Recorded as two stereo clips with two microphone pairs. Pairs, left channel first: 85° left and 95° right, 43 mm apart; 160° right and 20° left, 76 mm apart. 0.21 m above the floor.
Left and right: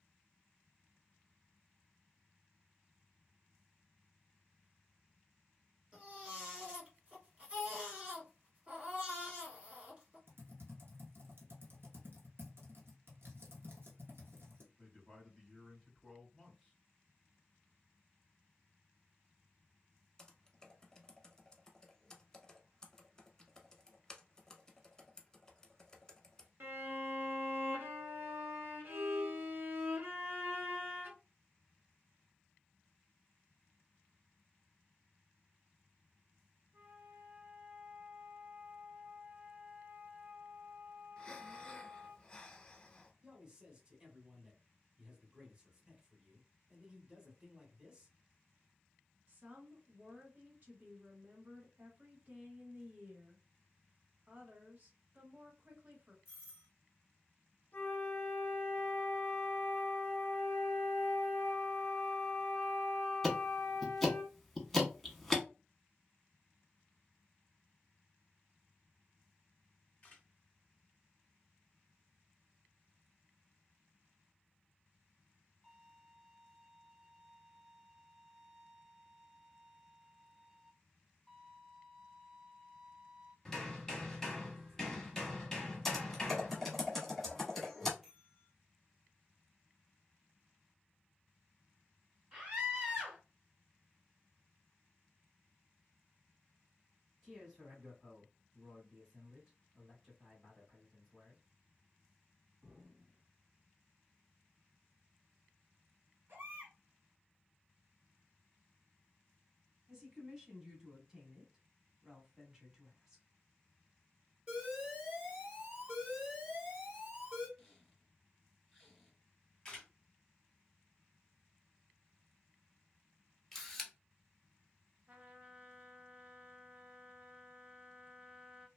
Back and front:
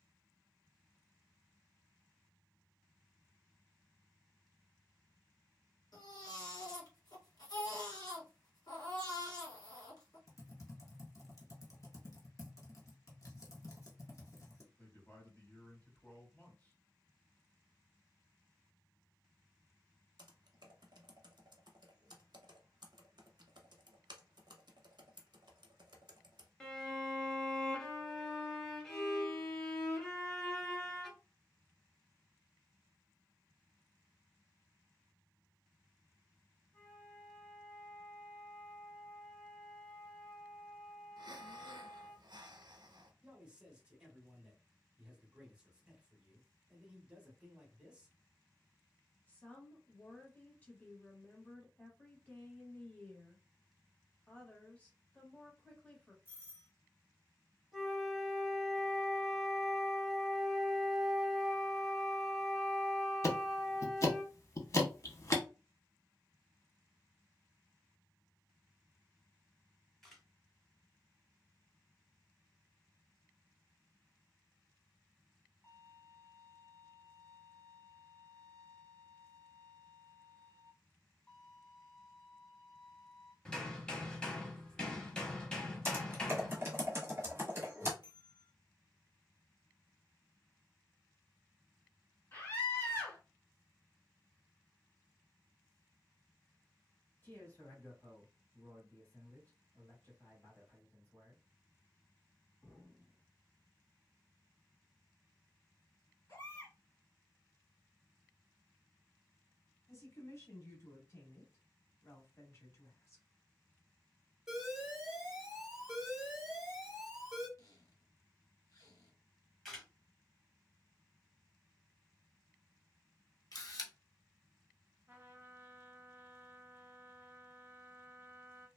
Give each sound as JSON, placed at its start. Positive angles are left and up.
{"t": 5.9, "sound": "a baby crying", "azimuth_deg": -155, "distance_m": 1.3}
{"t": 10.3, "sound": "typing on a keyboard", "azimuth_deg": -120, "distance_m": 0.9}
{"t": 14.8, "sound": "a man speaking", "azimuth_deg": -175, "distance_m": 1.7}
{"t": 20.2, "sound": "typing on a keyboard", "azimuth_deg": 5, "distance_m": 0.6}
{"t": 26.6, "sound": "a violin", "azimuth_deg": -80, "distance_m": 0.9}
{"t": 36.7, "sound": "a flute", "azimuth_deg": -100, "distance_m": 0.8}
{"t": 41.2, "sound": "breathing", "azimuth_deg": 10, "distance_m": 0.5}
{"t": 43.2, "sound": "a man speaking", "azimuth_deg": -50, "distance_m": 1.1}
{"t": 49.3, "sound": "a woman speaking", "azimuth_deg": -100, "distance_m": 1.3}
{"t": 56.2, "sound": "a doorbell", "azimuth_deg": -175, "distance_m": 1.7}
{"t": 57.7, "sound": "a flute", "azimuth_deg": 105, "distance_m": 0.9}
{"t": 63.2, "sound": "ticking", "azimuth_deg": 165, "distance_m": 0.6}
{"t": 70.0, "sound": "a camera shutter", "azimuth_deg": 120, "distance_m": 1.1}
{"t": 75.6, "sound": "a violin", "azimuth_deg": 160, "distance_m": 1.1}
{"t": 81.3, "sound": "a violin", "azimuth_deg": 160, "distance_m": 1.7}
{"t": 83.5, "sound": "hammering", "azimuth_deg": 140, "distance_m": 0.8}
{"t": 85.8, "sound": "typing on a keyboard", "azimuth_deg": 0, "distance_m": 1.2}
{"t": 88.0, "sound": "a bell", "azimuth_deg": 170, "distance_m": 0.9}
{"t": 92.3, "sound": "a scream", "azimuth_deg": -155, "distance_m": 1.7}
{"t": 97.2, "sound": "a man speaking", "azimuth_deg": -165, "distance_m": 1.7}
{"t": 102.6, "sound": "an explosion", "azimuth_deg": -125, "distance_m": 1.8}
{"t": 106.3, "sound": "a baby crying", "azimuth_deg": -125, "distance_m": 1.6}
{"t": 109.9, "sound": "a woman speaking", "azimuth_deg": -165, "distance_m": 1.3}
{"t": 114.5, "sound": "an alarm", "azimuth_deg": -60, "distance_m": 1.3}
{"t": 117.6, "sound": "a squeak", "azimuth_deg": 170, "distance_m": 1.6}
{"t": 119.7, "sound": "a camera shutter", "azimuth_deg": 125, "distance_m": 1.5}
{"t": 123.5, "sound": "a camera shutter", "azimuth_deg": 165, "distance_m": 0.8}
{"t": 125.1, "sound": "a trumpet", "azimuth_deg": -40, "distance_m": 0.6}